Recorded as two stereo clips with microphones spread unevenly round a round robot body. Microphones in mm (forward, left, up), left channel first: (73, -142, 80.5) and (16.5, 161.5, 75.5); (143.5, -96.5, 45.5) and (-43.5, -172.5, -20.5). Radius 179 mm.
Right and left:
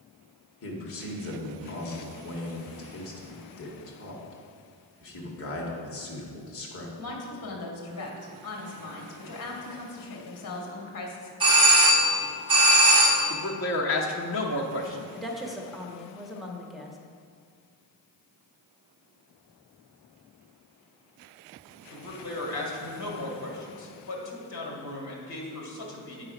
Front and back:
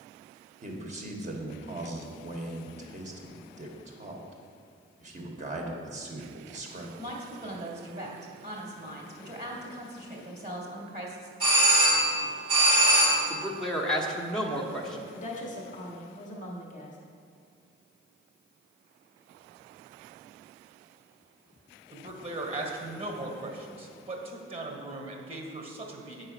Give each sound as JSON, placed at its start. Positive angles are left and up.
{"t": 0.6, "sound": "a man speaking", "azimuth_deg": -120, "distance_m": 1.6}
{"t": 7.0, "sound": "a woman speaking", "azimuth_deg": -115, "distance_m": 2.5}
{"t": 11.4, "sound": "a doorbell", "azimuth_deg": 170, "distance_m": 2.5}
{"t": 13.3, "sound": "a man speaking", "azimuth_deg": -85, "distance_m": 1.0}
{"t": 15.1, "sound": "a woman speaking", "azimuth_deg": 15, "distance_m": 1.0}
{"t": 21.9, "sound": "a man speaking", "azimuth_deg": -105, "distance_m": 1.9}